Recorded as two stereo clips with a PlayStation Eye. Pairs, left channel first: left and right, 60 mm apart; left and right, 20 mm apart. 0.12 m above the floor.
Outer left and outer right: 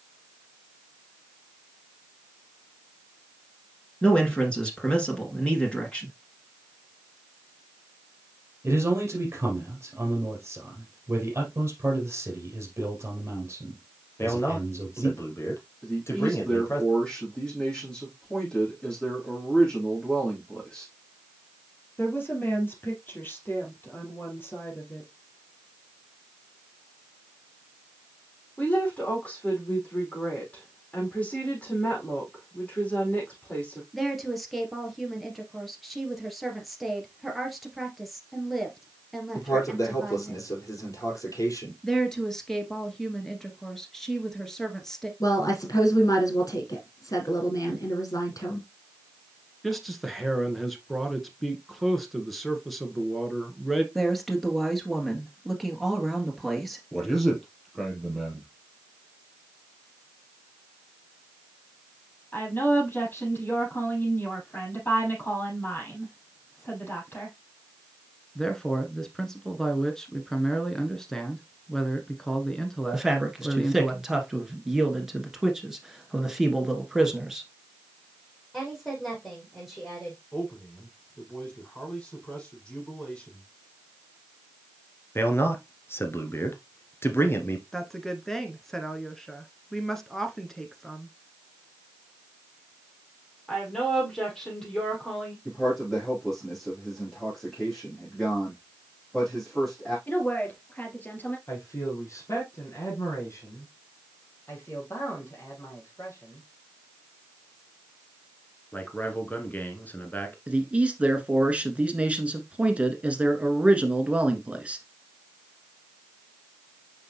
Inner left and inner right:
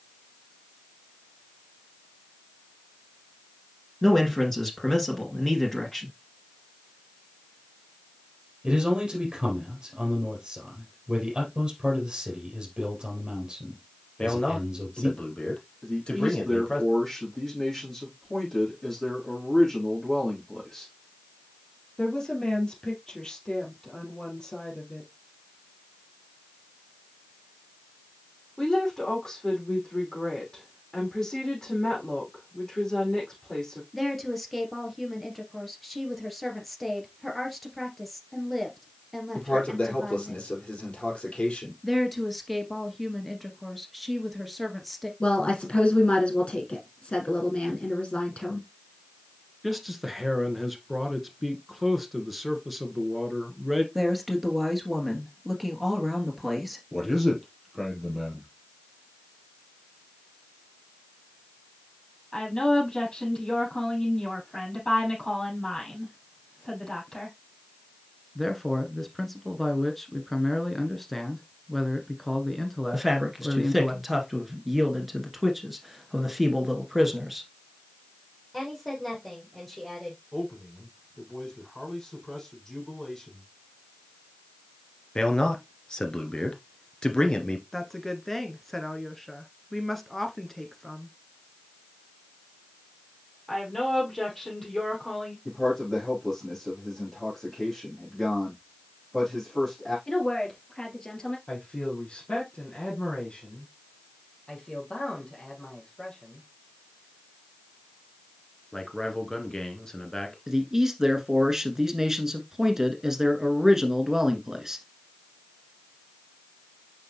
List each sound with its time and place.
4.0 s a man speaking: 15° left (ahead or behind), 1.8 m
8.6 s a man speaking: 40° right (ahead or behind), 3 m
14.2 s a man speaking: 45° left (ahead or behind), 2.5 m
15.8 s a man speaking: 15° left (ahead or behind), 4.5 m
22.0 s a woman speaking: 35° left (ahead or behind), 2.5 m
28.6 s a woman speaking: 20° left (ahead or behind), 5 m
33.9 s a woman speaking: centre (ahead or behind), 2 m
39.4 s a man speaking: 65° left (ahead or behind), 4 m
41.8 s a woman speaking: 5° left (ahead or behind), 1.8 m
45.2 s a woman speaking: 70° left (ahead or behind), 3.5 m
49.6 s a man speaking: centre (ahead or behind), 1.3 m
54.0 s a woman speaking: centre (ahead or behind), 1.6 m
56.9 s a man speaking: 5° left (ahead or behind), 3 m
62.3 s a woman speaking: 35° left (ahead or behind), 4.5 m
68.3 s a man speaking: 5° left (ahead or behind), 1.1 m
72.9 s a man speaking: 10° right (ahead or behind), 1.3 m
78.5 s a woman speaking: 5° left (ahead or behind), 4 m
80.3 s a man speaking: 20° left (ahead or behind), 5.5 m
85.2 s a man speaking: 40° left (ahead or behind), 1.5 m
87.7 s a woman speaking: 5° left (ahead or behind), 1.2 m
93.5 s a woman speaking: 10° left (ahead or behind), 4.5 m
95.5 s a man speaking: 10° left (ahead or behind), 4 m
100.1 s a woman speaking: 30° left (ahead or behind), 2.5 m
101.5 s a man speaking: 45° left (ahead or behind), 3.5 m
104.5 s a man speaking: 45° left (ahead or behind), 3.5 m
108.7 s a man speaking: 30° left (ahead or behind), 1.4 m
110.5 s a man speaking: 20° right (ahead or behind), 1.3 m